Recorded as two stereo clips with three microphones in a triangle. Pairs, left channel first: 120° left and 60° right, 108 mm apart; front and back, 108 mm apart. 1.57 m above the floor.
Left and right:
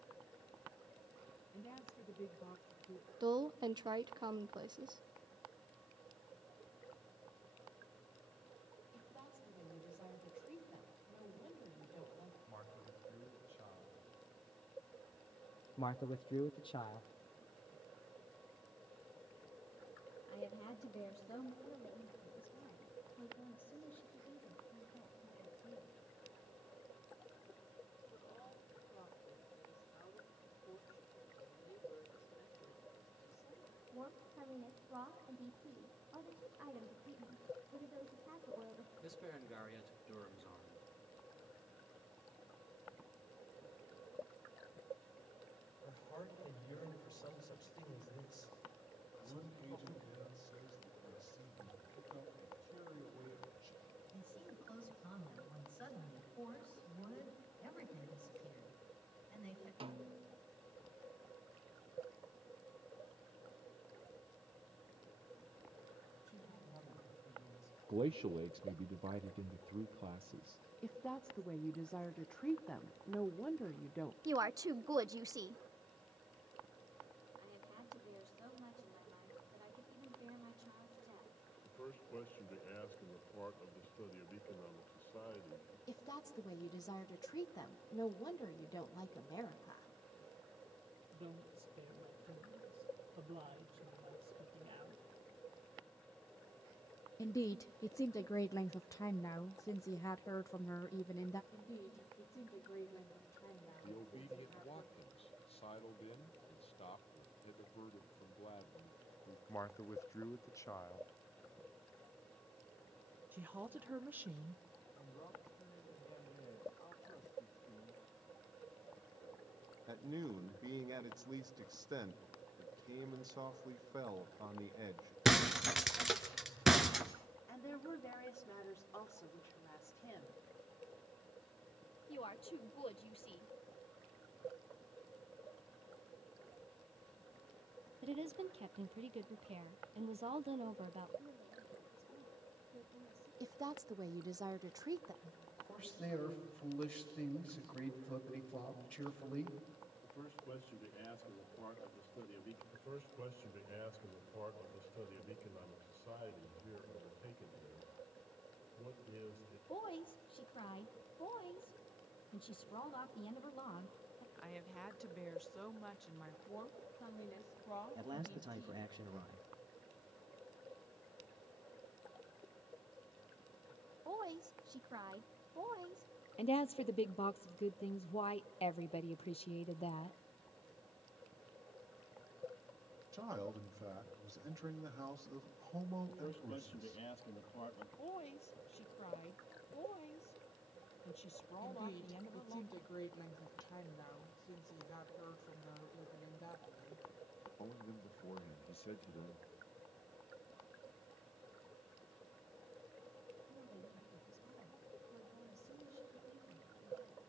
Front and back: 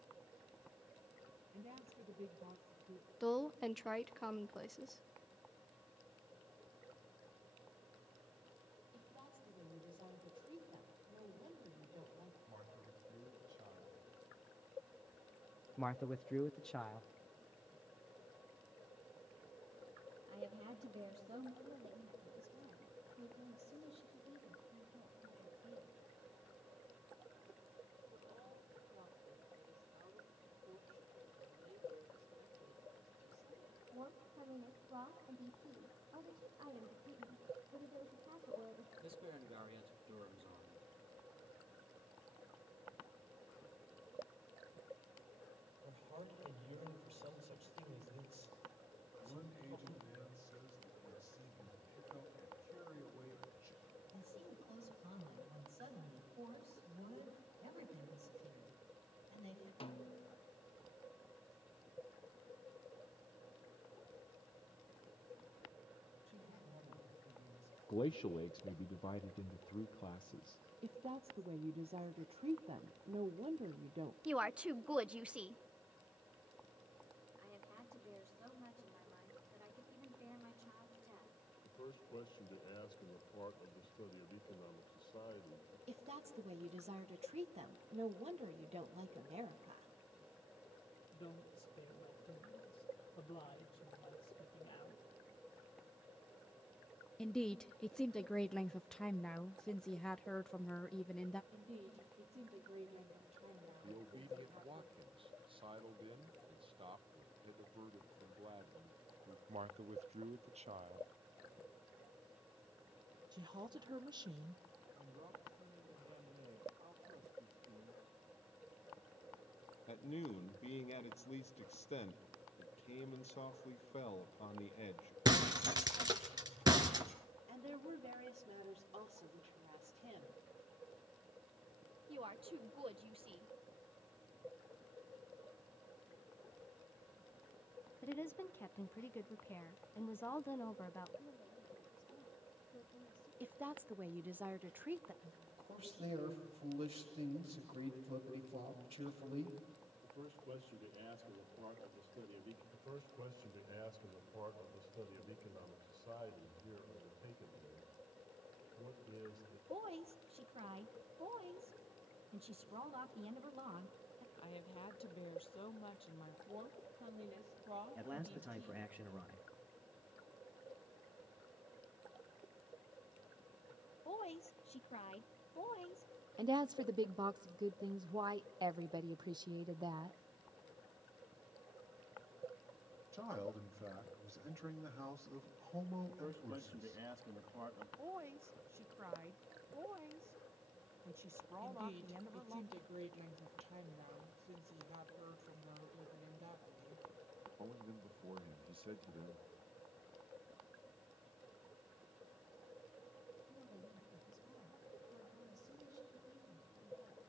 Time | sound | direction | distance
1.5 | a woman speaking | 170° right | 2.5 m
3.2 | a woman speaking | 90° right | 0.7 m
8.9 | a woman speaking | 140° right | 9.5 m
12.5 | a man speaking | 130° right | 10 m
15.8 | a man speaking | 85° left | 0.6 m
20.2 | a woman speaking | 175° left | 3.5 m
21.6 | a woman speaking | 165° right | 8.5 m
28.1 | a woman speaking | straight behind | 4.5 m
33.9 | a woman speaking | 135° right | 2.5 m
39.0 | a man speaking | 150° right | 3 m
45.8 | a man speaking | 175° left | 7.5 m
49.2 | a man speaking | 110° right | 9 m
54.1 | a woman speaking | 160° right | 9.5 m
59.8 | a snare drum | 30° right | 0.8 m
66.3 | a man speaking | straight behind | 8 m
67.9 | a man speaking | 40° right | 0.7 m
70.8 | a woman speaking | 160° right | 0.8 m
74.2 | a woman speaking | 105° right | 0.6 m
77.3 | a woman speaking | 115° right | 4.5 m
81.6 | a man speaking | 50° left | 1.7 m
85.9 | a woman speaking | 175° left | 2 m
91.1 | a woman speaking | 40° right | 1.7 m
97.2 | a woman speaking | 80° left | 0.6 m
101.5 | a woman speaking | straight behind | 4 m
103.8 | a man speaking | 145° left | 1.2 m
109.5 | a man speaking | 175° right | 0.5 m
113.3 | a woman speaking | 135° right | 1.1 m
115.0 | a man speaking | 175° left | 4 m
119.9 | a man speaking | 10° right | 1.4 m
125.2 | breaking glass | 145° right | 2 m
127.5 | a woman speaking | 175° right | 3.5 m
132.1 | a woman speaking | 150° left | 1.2 m
138.0 | a woman speaking | 65° right | 0.7 m
141.2 | a woman speaking | 75° right | 3.5 m
143.4 | a woman speaking | 110° right | 0.6 m
145.2 | a man speaking | 160° right | 8 m
150.0 | a man speaking | 170° right | 3.5 m
152.7 | a man speaking | 125° right | 5.5 m
159.7 | a woman speaking | 155° left | 1.7 m
164.3 | a woman speaking | 35° left | 0.7 m
166.5 | a woman speaking | straight behind | 3.5 m
167.9 | a man speaking | 105° right | 1.8 m
174.1 | a woman speaking | 10° right | 0.8 m
176.4 | a woman speaking | 135° left | 0.7 m
183.1 | a man speaking | 120° right | 2 m
186.1 | a man speaking | 120° left | 2.0 m
188.0 | a woman speaking | 115° left | 0.9 m
191.6 | a woman speaking | 170° left | 2.5 m
197.6 | a man speaking | 145° left | 1.5 m
203.5 | a woman speaking | 120° right | 9.5 m